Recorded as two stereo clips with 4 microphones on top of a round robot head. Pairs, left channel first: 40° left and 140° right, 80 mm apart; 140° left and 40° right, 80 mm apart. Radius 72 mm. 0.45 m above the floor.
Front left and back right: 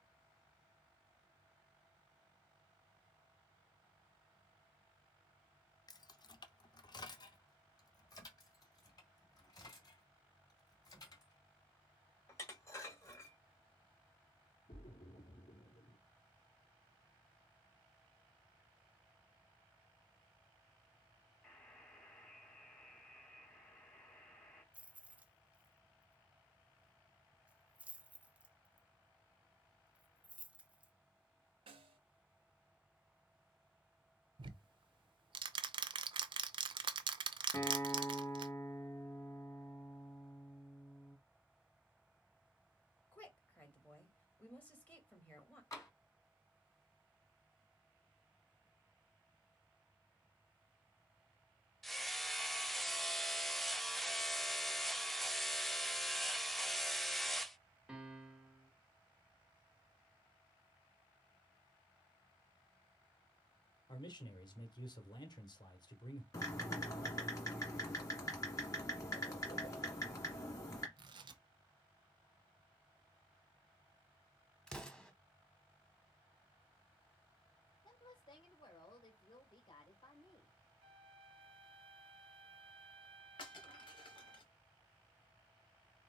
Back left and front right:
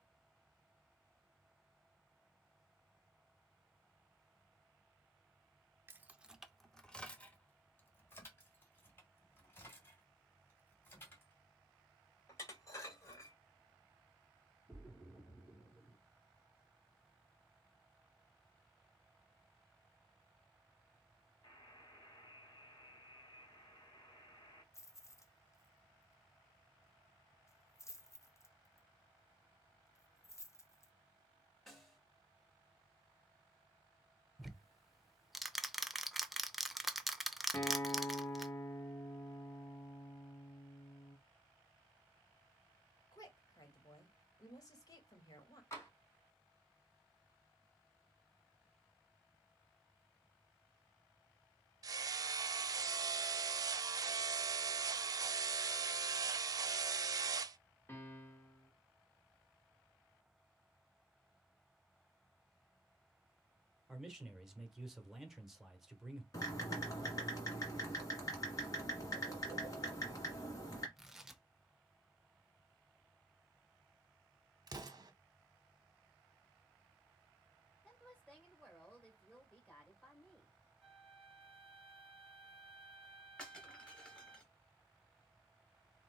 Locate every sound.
5.9 s keys jangling: 20° left, 0.6 m; by 8.3 s 80° left, 1.5 m
8.4 s keys jangling: 80° left, 2.5 m
12.3 s dishes clattering: 90° left, 1.7 m
14.7 s a splash: 45° left, 0.9 m
21.4 s a buzzer: 110° left, 2 m
24.7 s keys jangling: 155° left, 0.7 m
31.7 s a snare drum: 130° right, 1.4 m
34.4 s ticking: 125° right, 0.6 m
37.5 s a guitar: 80° left, 0.9 m
43.1 s a woman speaking: 105° left, 2.5 m
45.7 s tapping: 90° left, 2 m
51.8 s hammering: 50° right, 0.5 m
57.9 s a piano: 150° left, 1.2 m
63.9 s a man speaking: 45° left, 1.4 m
66.3 s typing on a keyboard: 90° left, 2 m
71.0 s tearing paper: 125° right, 0.8 m
74.7 s an explosion: 40° right, 1.3 m
77.8 s a woman speaking: 60° left, 1.9 m
80.8 s a flute: 130° right, 1.1 m
83.4 s breaking glass: 65° left, 2.5 m